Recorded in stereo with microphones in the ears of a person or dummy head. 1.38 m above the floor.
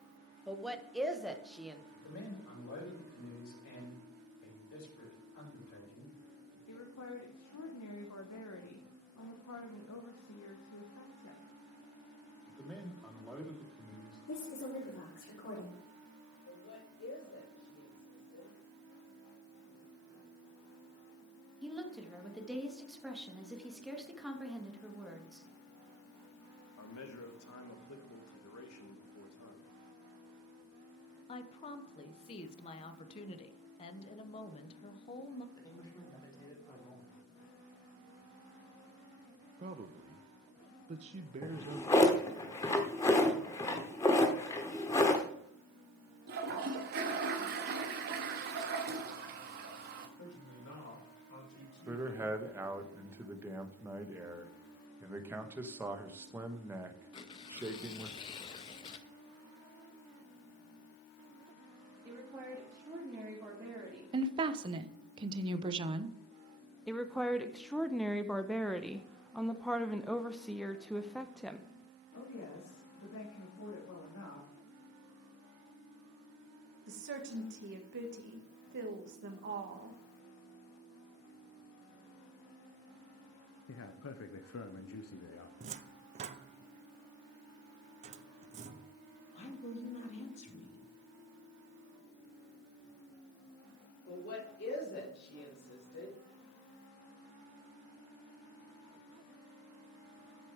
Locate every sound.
0.5 s a woman speaking: 5° right (ahead or behind), 1.0 m
1.9 s a man speaking: 65° left (ahead or behind), 5 m
6.7 s a woman speaking: 85° left, 1.3 m
12.5 s a man speaking: 5° left (ahead or behind), 2.5 m
14.3 s a woman speaking: 75° left (ahead or behind), 4.5 m
16.4 s a woman speaking: 65° left (ahead or behind), 4.5 m
21.6 s a woman speaking: 5° right (ahead or behind), 1.7 m
26.8 s a man speaking: 80° left, 1.7 m
31.3 s a woman speaking: 30° left (ahead or behind), 0.9 m
35.5 s a man speaking: 20° left (ahead or behind), 2.5 m
39.6 s a man speaking: 35° right (ahead or behind), 0.5 m
41.4 s a drawer: 20° left (ahead or behind), 1.0 m
46.3 s a toilet flushing: 50° right (ahead or behind), 1.3 m
50.2 s a man speaking: 60° left (ahead or behind), 5 m
51.9 s a man speaking: 15° right (ahead or behind), 1.1 m
57.1 s tearing paper: 25° left (ahead or behind), 0.6 m
62.0 s a woman speaking: 15° right (ahead or behind), 2 m
64.1 s a woman speaking: 25° right (ahead or behind), 0.8 m
66.9 s a woman speaking: 5° left (ahead or behind), 0.6 m
72.1 s a woman speaking: 70° left (ahead or behind), 3 m
76.9 s a woman speaking: 50° right (ahead or behind), 1.6 m
83.7 s a man speaking: 65° left (ahead or behind), 0.7 m
85.6 s a cupboard door: 35° right (ahead or behind), 0.5 m
89.3 s a woman speaking: 35° left (ahead or behind), 2 m
94.1 s a woman speaking: 55° left (ahead or behind), 4 m